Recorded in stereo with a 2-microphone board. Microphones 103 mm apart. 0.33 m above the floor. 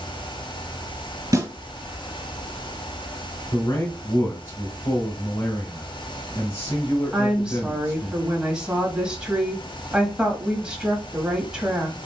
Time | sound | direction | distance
1.3 | a snare drum | 30° right (ahead or behind) | 2.5 m
3.5 | a man speaking | 55° left (ahead or behind) | 1.4 m
7.1 | a woman speaking | 10° right (ahead or behind) | 1.8 m